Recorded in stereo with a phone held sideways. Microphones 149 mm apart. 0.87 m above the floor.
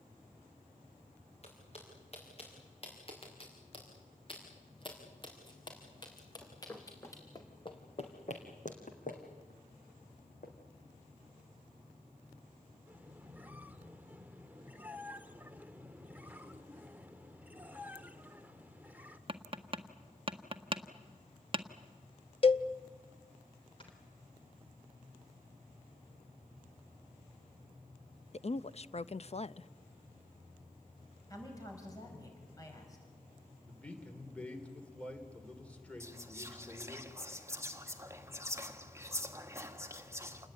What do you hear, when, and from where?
1.4 s footsteps: 45° left (ahead or behind), 6.5 m; by 7.2 s 20° left (ahead or behind), 3.5 m
6.4 s running footsteps: centre (ahead or behind), 2.5 m; by 10.5 s 80° left, 4.5 m
12.9 s a squeak: 10° right (ahead or behind), 1.0 m
19.3 s tapping: 35° right (ahead or behind), 0.9 m
22.4 s a cowbell: 40° left (ahead or behind), 0.6 m
23.8 s snoring: 35° left (ahead or behind), 3.5 m
28.3 s a woman speaking: 45° left (ahead or behind), 0.5 m
31.3 s a woman speaking: 25° left (ahead or behind), 5.5 m
33.7 s a man speaking: 10° left (ahead or behind), 3.5 m
36.0 s whispering: 20° right (ahead or behind), 1.8 m